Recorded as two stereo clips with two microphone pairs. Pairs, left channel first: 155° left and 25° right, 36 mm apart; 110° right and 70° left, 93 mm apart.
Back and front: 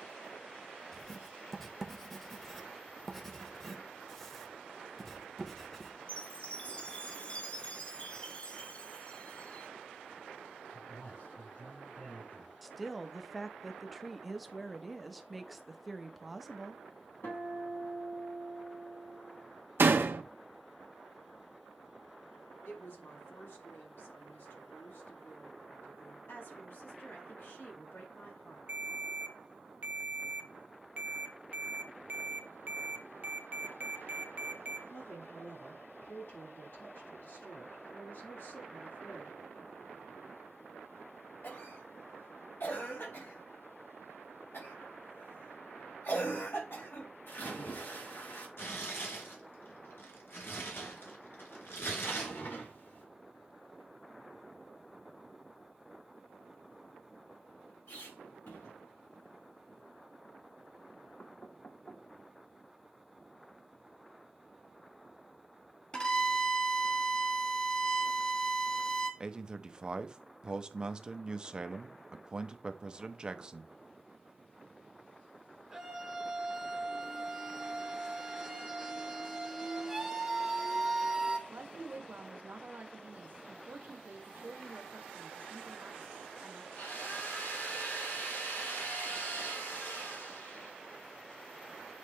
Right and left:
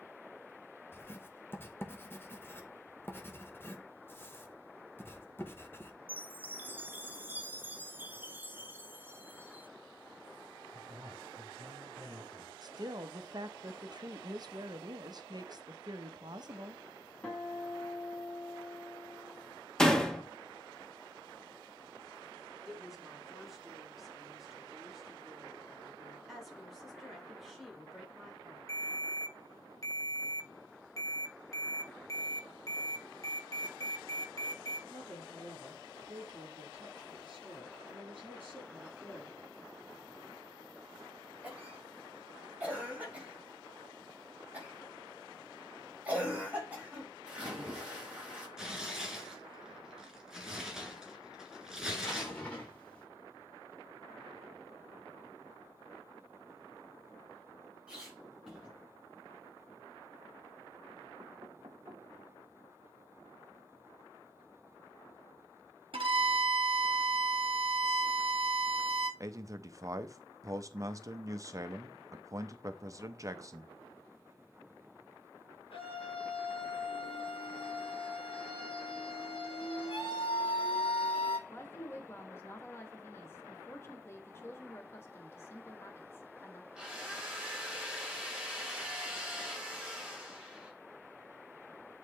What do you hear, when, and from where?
0.9 s writing: 135° right, 0.9 m
6.1 s a chime: 125° left, 0.6 m
10.7 s a man speaking: 120° left, 4 m
12.6 s a woman speaking: 60° left, 0.7 m
17.2 s a guitar: 170° left, 3.5 m
19.8 s a door slam: 25° right, 1.0 m
22.6 s a woman speaking: 160° left, 2.5 m
26.3 s a woman speaking: 160° left, 3.5 m
28.7 s a ringtone: 60° right, 0.9 m
34.9 s a woman speaking: 150° left, 6 m
41.4 s a cough: 145° left, 3.5 m
47.3 s a splash: 145° left, 5.5 m
48.6 s tearing paper: 155° left, 2.5 m
52.0 s a zipper: 170° left, 4 m
57.9 s a squeak: 150° left, 5.5 m
61.2 s knocking: 110° left, 1.4 m
65.9 s a violin: 90° left, 1.5 m
69.2 s a man speaking: 30° left, 0.7 m
75.7 s a scream: 110° right, 2.5 m
81.5 s a woman speaking: 50° right, 1.5 m
86.8 s a drill: 155° left, 5 m